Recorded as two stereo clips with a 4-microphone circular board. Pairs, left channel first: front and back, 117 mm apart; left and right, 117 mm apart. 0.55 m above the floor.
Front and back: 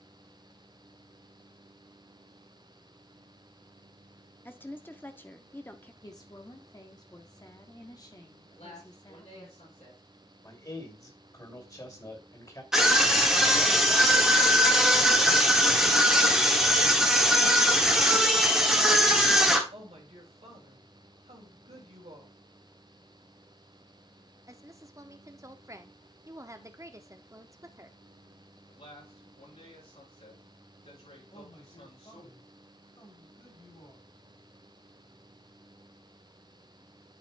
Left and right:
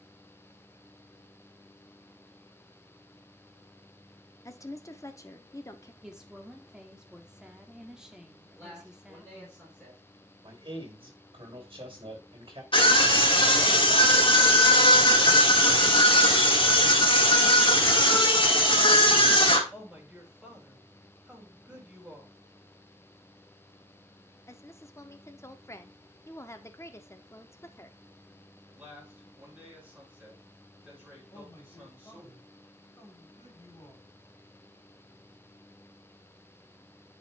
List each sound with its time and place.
4.5 s a woman speaking: 55° left, 0.7 m
6.0 s a woman speaking: 10° right, 1.1 m
8.5 s a man speaking: 5° left, 4.5 m
10.4 s a man speaking: 55° right, 2.5 m
12.7 s a scream: 95° left, 1.6 m
19.7 s a man speaking: 170° right, 3 m
24.5 s a woman speaking: 140° left, 0.7 m
28.7 s a man speaking: 15° right, 5 m
31.3 s a man speaking: 35° left, 3 m